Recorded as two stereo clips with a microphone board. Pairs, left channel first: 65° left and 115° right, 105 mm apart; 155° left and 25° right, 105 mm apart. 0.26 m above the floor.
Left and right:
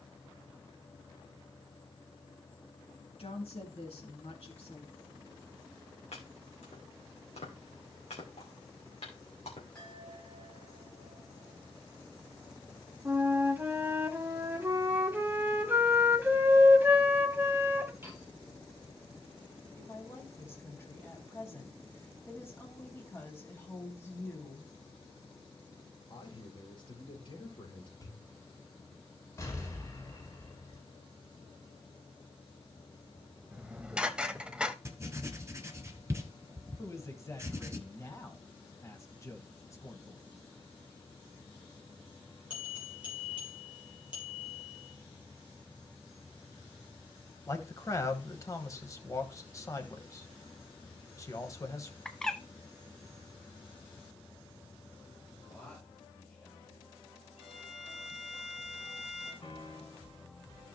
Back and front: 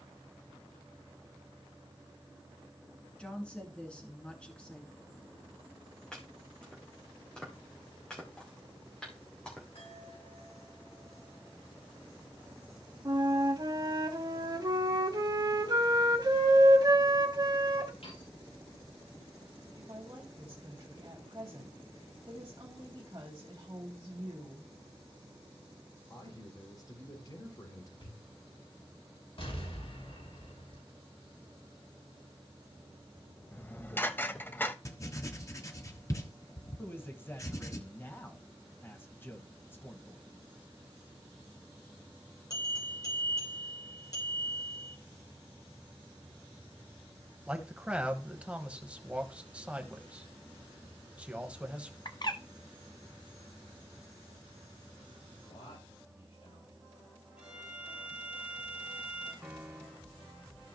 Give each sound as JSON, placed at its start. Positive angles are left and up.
{"t": 3.2, "sound": "a woman speaking", "azimuth_deg": 80, "distance_m": 2.5}
{"t": 6.1, "sound": "chopping", "azimuth_deg": 75, "distance_m": 3.0}
{"t": 9.8, "sound": "a chime", "azimuth_deg": 145, "distance_m": 6.0}
{"t": 13.1, "sound": "a flute", "azimuth_deg": -50, "distance_m": 1.0}
{"t": 18.0, "sound": "a piano", "azimuth_deg": 175, "distance_m": 6.0}
{"t": 19.8, "sound": "a woman speaking", "azimuth_deg": 20, "distance_m": 2.0}
{"t": 26.1, "sound": "a man speaking", "azimuth_deg": 105, "distance_m": 5.0}
{"t": 28.0, "sound": "a pop", "azimuth_deg": 125, "distance_m": 6.5}
{"t": 29.4, "sound": "an explosion", "azimuth_deg": 130, "distance_m": 7.0}
{"t": 33.5, "sound": "dishes clattering", "azimuth_deg": 180, "distance_m": 0.6}
{"t": 34.9, "sound": "writing", "azimuth_deg": -160, "distance_m": 1.0}
{"t": 36.8, "sound": "a man speaking", "azimuth_deg": 105, "distance_m": 1.3}
{"t": 42.5, "sound": "a bell", "azimuth_deg": 105, "distance_m": 3.5}
{"t": 47.5, "sound": "a man speaking", "azimuth_deg": 50, "distance_m": 1.2}
{"t": 52.0, "sound": "a bird", "azimuth_deg": 150, "distance_m": 0.6}
{"t": 55.4, "sound": "a man speaking", "azimuth_deg": 150, "distance_m": 5.5}
{"t": 57.4, "sound": "a violin", "azimuth_deg": 60, "distance_m": 2.5}
{"t": 59.4, "sound": "a piano", "azimuth_deg": 55, "distance_m": 3.0}